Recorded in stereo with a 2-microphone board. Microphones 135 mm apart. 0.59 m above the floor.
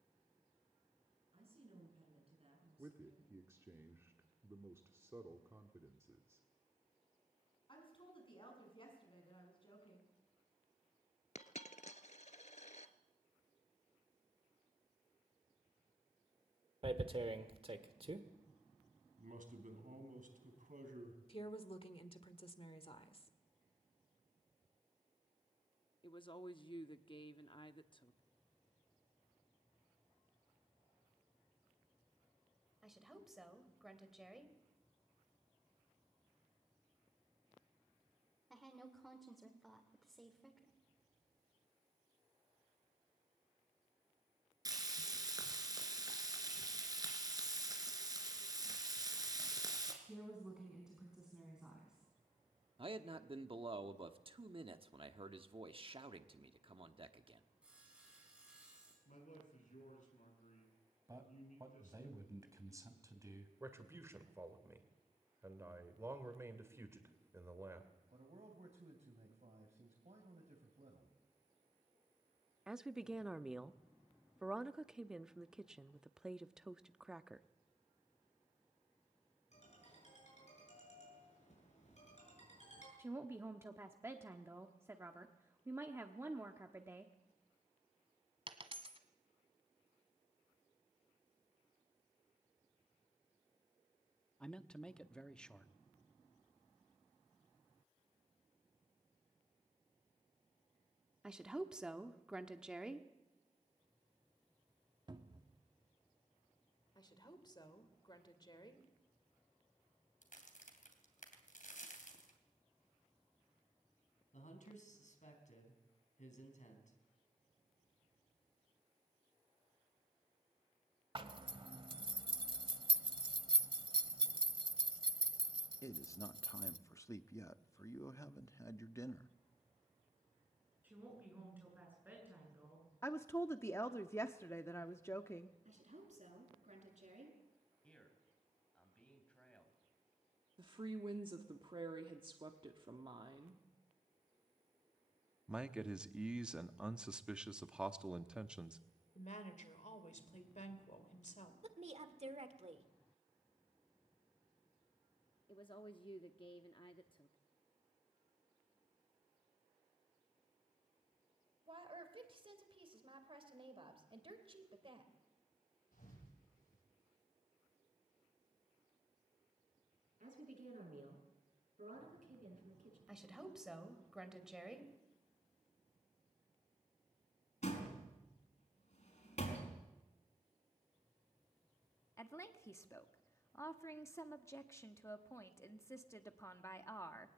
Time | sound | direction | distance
1.3 | a woman speaking | 45° right (ahead or behind) | 8.5 m
2.8 | a man speaking | 20° right (ahead or behind) | 1.3 m
7.7 | a woman speaking | 40° left (ahead or behind) | 6 m
11.3 | a dropped coin | 60° left (ahead or behind) | 1.1 m
16.8 | tearing paper | 45° right (ahead or behind) | 1.2 m
19.2 | a man speaking | 80° right | 4 m
21.3 | a woman speaking | 45° left (ahead or behind) | 1.6 m
26.0 | a woman speaking | 35° left (ahead or behind) | 0.8 m
32.8 | a woman speaking | centre (ahead or behind) | 2.5 m
38.5 | a woman speaking | centre (ahead or behind) | 2 m
44.6 | frying | 30° right (ahead or behind) | 3 m
50.0 | a woman speaking | 5° right (ahead or behind) | 4.5 m
52.8 | a man speaking | 40° right (ahead or behind) | 1.1 m
57.6 | sawing | 10° right (ahead or behind) | 6 m
59.0 | a man speaking | 65° left (ahead or behind) | 7.5 m
61.1 | a man speaking | 25° right (ahead or behind) | 3 m
63.6 | a man speaking | 20° right (ahead or behind) | 2 m
68.1 | a man speaking | 65° right (ahead or behind) | 3 m
72.7 | a woman speaking | 5° right (ahead or behind) | 0.6 m
79.5 | a ringtone | 55° left (ahead or behind) | 7.5 m
83.0 | a woman speaking | 20° right (ahead or behind) | 1.1 m
88.5 | a dropped coin | 45° right (ahead or behind) | 1.5 m
94.4 | a man speaking | 5° left (ahead or behind) | 0.7 m
101.2 | a woman speaking | 5° right (ahead or behind) | 0.9 m
105.1 | a cupboard door | 35° right (ahead or behind) | 1.1 m
107.0 | a woman speaking | 30° left (ahead or behind) | 2.5 m
110.2 | a crack | 75° left (ahead or behind) | 3 m
114.3 | a man speaking | 65° left (ahead or behind) | 4 m
121.2 | a zipper | 40° right (ahead or behind) | 1.0 m
125.8 | a man speaking | 20° left (ahead or behind) | 0.6 m
130.8 | a woman speaking | 15° right (ahead or behind) | 8.5 m
133.0 | a woman speaking | 20° left (ahead or behind) | 0.7 m
135.7 | a woman speaking | 65° right (ahead or behind) | 7 m
137.8 | a man speaking | 10° left (ahead or behind) | 4 m
140.6 | a woman speaking | 35° right (ahead or behind) | 1.2 m
145.5 | a man speaking | 5° right (ahead or behind) | 0.9 m
149.2 | a woman speaking | 60° left (ahead or behind) | 2.5 m
151.6 | a woman speaking | 50° right (ahead or behind) | 1.5 m
155.5 | a woman speaking | 35° left (ahead or behind) | 0.7 m
161.7 | a woman speaking | 40° right (ahead or behind) | 3 m
165.9 | a thud | 85° left | 8 m
170.2 | a woman speaking | 80° right | 7.5 m
173.1 | a woman speaking | 5° right (ahead or behind) | 2.5 m
177.6 | a door slam | 60° left (ahead or behind) | 5 m
182.2 | a woman speaking | 20° left (ahead or behind) | 1.1 m